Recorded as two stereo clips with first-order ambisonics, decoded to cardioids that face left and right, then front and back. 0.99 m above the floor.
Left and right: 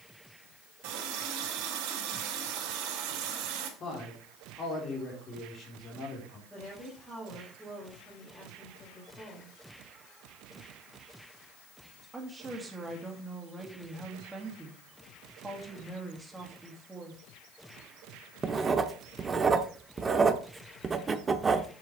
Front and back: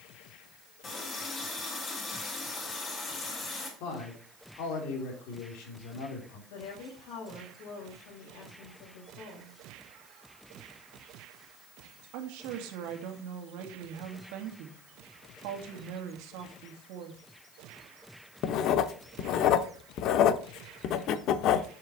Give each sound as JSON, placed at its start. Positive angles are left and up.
{"t": 0.8, "sound": "a running tap", "azimuth_deg": -65, "distance_m": 3.0}
{"t": 3.8, "sound": "a man speaking", "azimuth_deg": 30, "distance_m": 3.5}
{"t": 6.5, "sound": "a woman speaking", "azimuth_deg": 5, "distance_m": 4.0}
{"t": 12.1, "sound": "a woman speaking", "azimuth_deg": -175, "distance_m": 2.0}
{"t": 18.4, "sound": "writing", "azimuth_deg": -20, "distance_m": 0.7}